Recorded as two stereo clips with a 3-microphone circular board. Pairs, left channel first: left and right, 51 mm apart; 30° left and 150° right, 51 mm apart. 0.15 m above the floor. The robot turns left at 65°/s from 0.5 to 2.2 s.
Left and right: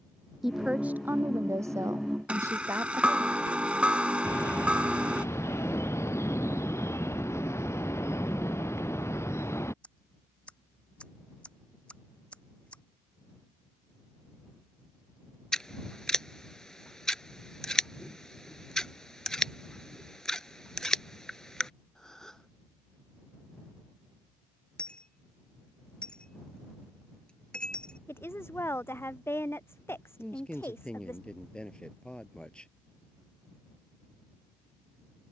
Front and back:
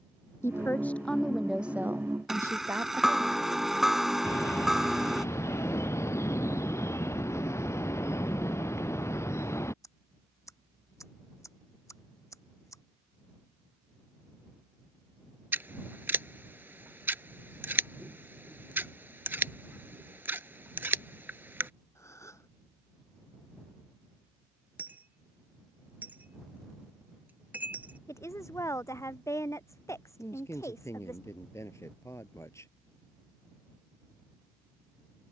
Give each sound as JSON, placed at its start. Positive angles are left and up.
{"t": 0.4, "sound": "a woman speaking", "azimuth_deg": -5}
{"t": 2.3, "sound": "a chime", "azimuth_deg": -75}
{"t": 4.2, "sound": "a bird", "azimuth_deg": 60}
{"t": 9.8, "sound": "ticking", "azimuth_deg": 25}
{"t": 15.5, "sound": "scissors", "azimuth_deg": 170}
{"t": 21.9, "sound": "a gasp", "azimuth_deg": 10}
{"t": 24.8, "sound": "a dropped coin", "azimuth_deg": 160}
{"t": 28.1, "sound": "a woman speaking", "azimuth_deg": 50}
{"t": 30.2, "sound": "a man speaking", "azimuth_deg": 20}